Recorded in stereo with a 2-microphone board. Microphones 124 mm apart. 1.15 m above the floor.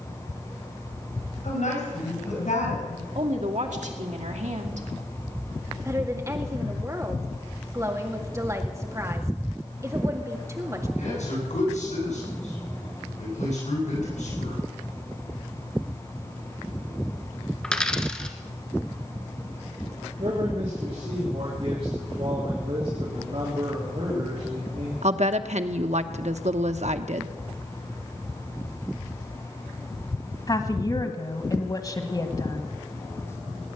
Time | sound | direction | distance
1.4 | a woman speaking | 90° left | 6.5 m
3.1 | a woman speaking | 80° right | 2.5 m
5.8 | a woman speaking | 25° right (ahead or behind) | 2 m
11.0 | a man speaking | 80° left | 9 m
17.6 | a dropped coin | 10° left (ahead or behind) | 1.4 m
20.2 | a man speaking | 50° right (ahead or behind) | 3.5 m
25.0 | a woman speaking | 65° right (ahead or behind) | 0.9 m
30.5 | a woman speaking | 40° left (ahead or behind) | 1.2 m